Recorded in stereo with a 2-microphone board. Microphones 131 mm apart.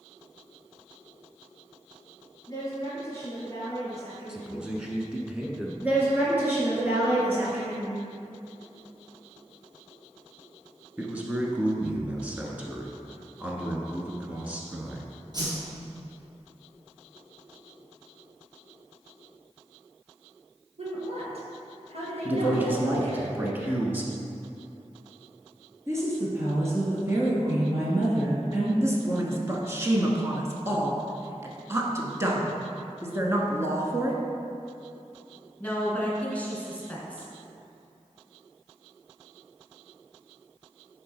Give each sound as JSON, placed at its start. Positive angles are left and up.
{"t": 2.5, "sound": "a woman speaking", "side_deg": 25, "distance_m": 2.0}
{"t": 4.3, "sound": "a man speaking", "side_deg": -5, "distance_m": 1.1}
{"t": 5.8, "sound": "a woman speaking", "side_deg": -15, "distance_m": 2.0}
{"t": 11.0, "sound": "a man speaking", "side_deg": -10, "distance_m": 1.1}
{"t": 15.3, "sound": "a whoosh", "side_deg": -35, "distance_m": 3.0}
{"t": 20.8, "sound": "a woman speaking", "side_deg": -55, "distance_m": 2.5}
{"t": 22.2, "sound": "a man speaking", "side_deg": -15, "distance_m": 1.3}
{"t": 25.9, "sound": "a woman speaking", "side_deg": -25, "distance_m": 2.0}
{"t": 28.8, "sound": "a woman speaking", "side_deg": -25, "distance_m": 1.2}
{"t": 35.6, "sound": "a woman speaking", "side_deg": 10, "distance_m": 1.6}